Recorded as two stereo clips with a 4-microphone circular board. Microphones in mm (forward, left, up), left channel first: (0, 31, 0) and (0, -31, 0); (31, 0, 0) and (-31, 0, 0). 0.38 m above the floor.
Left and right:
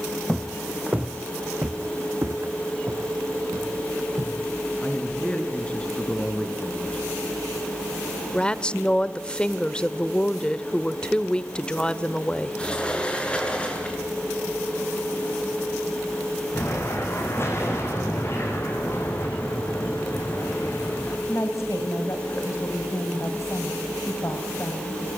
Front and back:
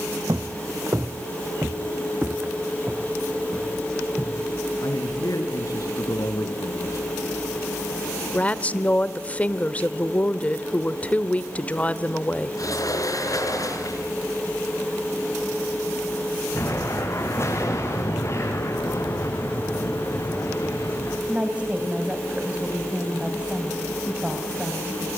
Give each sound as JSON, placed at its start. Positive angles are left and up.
{"t": 0.3, "sound": "footsteps", "azimuth_deg": 180, "distance_m": 0.8}
{"t": 4.8, "sound": "a man speaking", "azimuth_deg": 20, "distance_m": 4.5}
{"t": 8.3, "sound": "a woman speaking", "azimuth_deg": 35, "distance_m": 0.8}
{"t": 12.6, "sound": "a sliding door", "azimuth_deg": 20, "distance_m": 5.0}
{"t": 16.5, "sound": "an explosion", "azimuth_deg": 45, "distance_m": 6.0}
{"t": 21.3, "sound": "a woman speaking", "azimuth_deg": 115, "distance_m": 3.0}